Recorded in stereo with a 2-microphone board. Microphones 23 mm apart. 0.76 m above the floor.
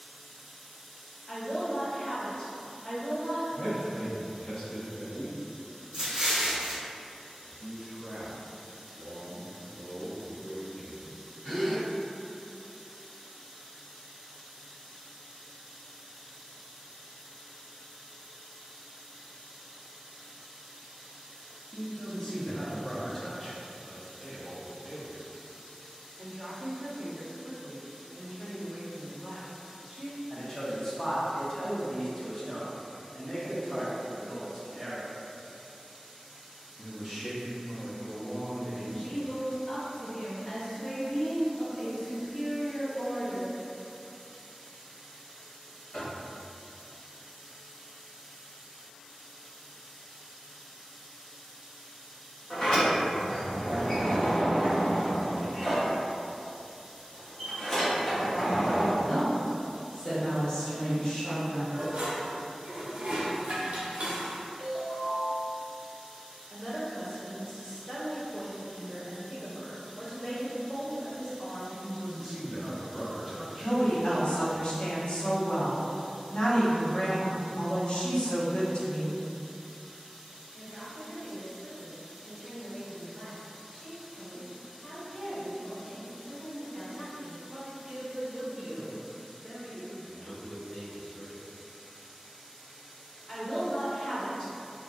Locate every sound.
1.3 s a woman speaking: 45° left (ahead or behind), 1.6 m
3.5 s a man speaking: 20° left (ahead or behind), 1.6 m
5.9 s an explosion: 30° right (ahead or behind), 1.1 m
7.4 s a man speaking: 30° right (ahead or behind), 0.5 m
11.4 s a gasp: 45° left (ahead or behind), 1.8 m
21.7 s a man speaking: 15° left (ahead or behind), 0.8 m
23.9 s a man speaking: 10° right (ahead or behind), 0.6 m
26.2 s a woman speaking: 30° right (ahead or behind), 1.4 m
30.3 s a man speaking: 20° left (ahead or behind), 0.7 m
36.8 s a man speaking: 5° left (ahead or behind), 0.8 m
38.9 s a woman speaking: 25° left (ahead or behind), 1.0 m
45.9 s knocking: 40° left (ahead or behind), 1.0 m
52.5 s a sliding door: 30° left (ahead or behind), 1.2 m
59.0 s a woman speaking: 40° left (ahead or behind), 1.0 m
61.7 s dishes clattering: 80° right, 0.8 m
64.6 s a ringtone: 30° left (ahead or behind), 1.6 m
66.5 s a woman speaking: 35° left (ahead or behind), 1.5 m
71.7 s a man speaking: centre (ahead or behind), 1.6 m
73.6 s a woman speaking: 50° left (ahead or behind), 0.7 m
80.5 s a woman speaking: 40° left (ahead or behind), 1.8 m
87.5 s a man speaking: 25° right (ahead or behind), 0.5 m
90.0 s a man speaking: 40° left (ahead or behind), 1.2 m
93.3 s a woman speaking: 45° left (ahead or behind), 2.0 m